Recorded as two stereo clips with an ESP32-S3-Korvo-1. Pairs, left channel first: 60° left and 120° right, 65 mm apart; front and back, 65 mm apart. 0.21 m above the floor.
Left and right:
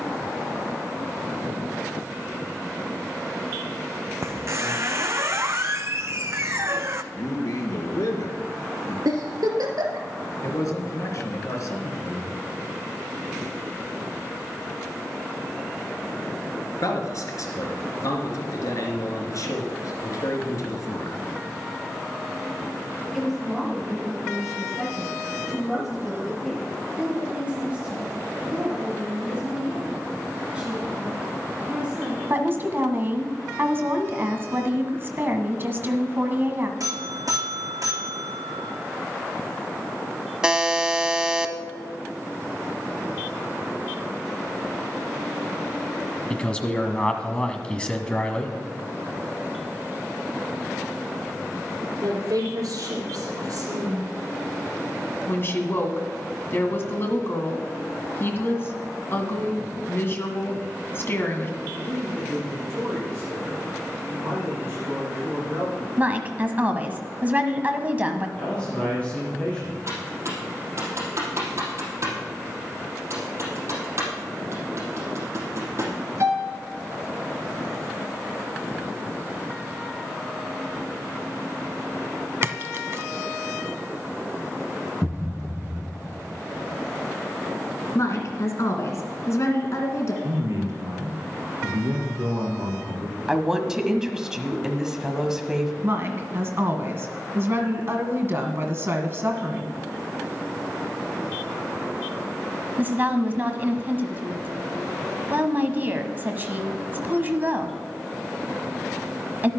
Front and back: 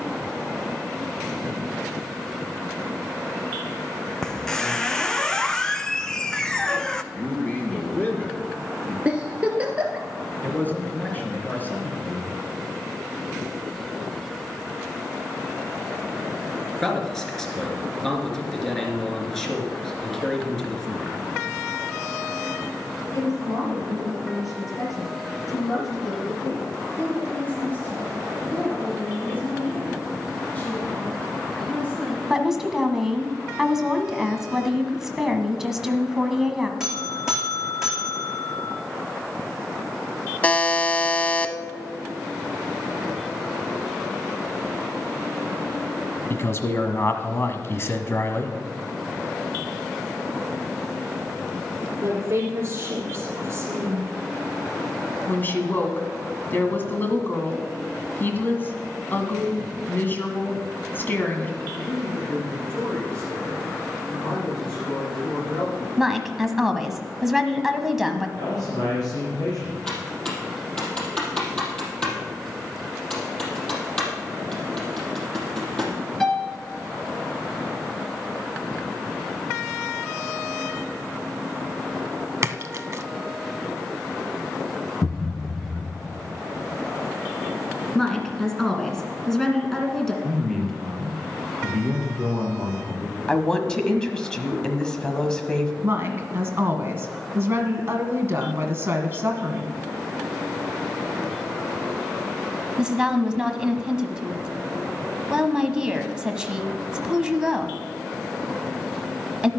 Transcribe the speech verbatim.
Proud of this exploit, Vanka took the dead animal on his shoulders and carried him to the farm. It was longer than the information expected. To most of the people, they would at least understand. But Mister Dalmain, I was wanting to ask whether you could spare me just during forty-eight hours. Because we are not alike, he said dryly. Your favorite ships asleep. When she woke, there was the little girl, heedless, ugly, miserable, staring at her. Mike, as always, was ready and utterly done, but that's a nice invitation. Mike, as always, was ready and utterly done. In the meantime, do you have to go on on I want to interest you in this fellow's favor. Mike, as always, was ready and utterly done by the sight of suffering. Missus Allen was not inattentive to it. Well, my dear, said she, suppose you go.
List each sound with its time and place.
4.2 s a squeak: 80° right, 0.6 m
7.1 s a man speaking: 60° left, 3.5 m
9.1 s a giggle: 110° right, 1.9 m
10.4 s a man speaking: 60° left, 3 m
16.8 s a man speaking: 80° left, 2.5 m
23.1 s a woman speaking: 35° right, 5 m
27.0 s a woman speaking: 60° right, 2 m
32.3 s a woman speaking: 100° right, 1.5 m
36.8 s a buzzer: 100° right, 4.5 m
40.4 s a buzzer: 55° right, 0.8 m
46.3 s a man speaking: 5° right, 1.2 m
52.0 s a woman speaking: 135° right, 3.5 m
55.3 s a woman speaking: 40° left, 2.0 m
61.6 s a man speaking: 50° right, 6.5 m
66.0 s a woman speaking: 100° right, 1.2 m
68.4 s a man speaking: 10° right, 6.5 m
69.9 s typing on a keyboard: 80° right, 4.5 m
76.2 s a piano: 85° right, 3 m
82.4 s a splash: 155° right, 0.5 m
85.0 s a thud: 25° right, 0.9 m
88.0 s a woman speaking: 80° left, 2 m
90.2 s a man speaking: 90° right, 4 m
93.3 s a woman speaking: 55° right, 1.4 m
95.8 s a woman speaking: 145° right, 1.8 m
102.8 s a woman speaking: 115° right, 1.1 m